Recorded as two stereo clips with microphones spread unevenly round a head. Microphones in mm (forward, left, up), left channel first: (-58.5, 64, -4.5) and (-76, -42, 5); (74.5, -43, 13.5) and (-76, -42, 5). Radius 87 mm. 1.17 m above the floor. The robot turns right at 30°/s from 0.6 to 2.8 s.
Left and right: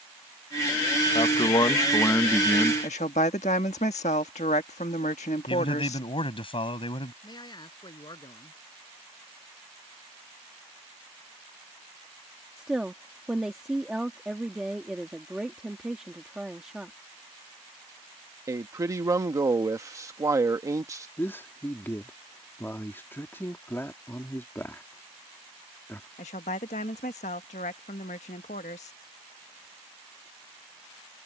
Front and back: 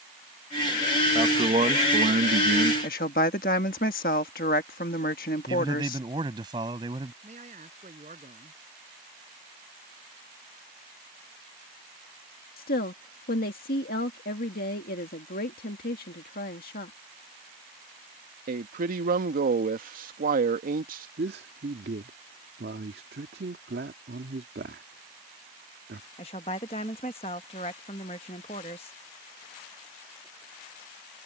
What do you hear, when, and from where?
1.1 s a man speaking: 110° left; by 2.7 s 160° left
2.8 s a woman speaking: 40° left
5.5 s a man speaking: 110° left
7.2 s a man speaking: 125° left
12.6 s a woman speaking: 15° right
18.5 s a man speaking: 160° right
21.2 s a man speaking: 150° left
26.2 s a woman speaking: 55° left